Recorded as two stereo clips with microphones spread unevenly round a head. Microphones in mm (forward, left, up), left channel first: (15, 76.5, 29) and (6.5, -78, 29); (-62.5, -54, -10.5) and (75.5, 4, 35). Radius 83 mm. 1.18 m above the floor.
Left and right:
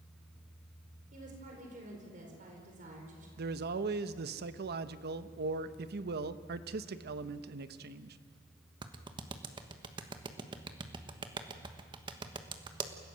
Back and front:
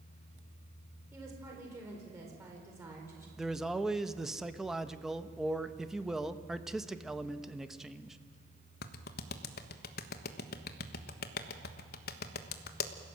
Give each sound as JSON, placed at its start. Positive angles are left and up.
{"t": 1.1, "sound": "a woman speaking", "azimuth_deg": -50, "distance_m": 4.5}
{"t": 3.4, "sound": "a man speaking", "azimuth_deg": -65, "distance_m": 1.0}
{"t": 8.8, "sound": "a clap", "azimuth_deg": -155, "distance_m": 1.3}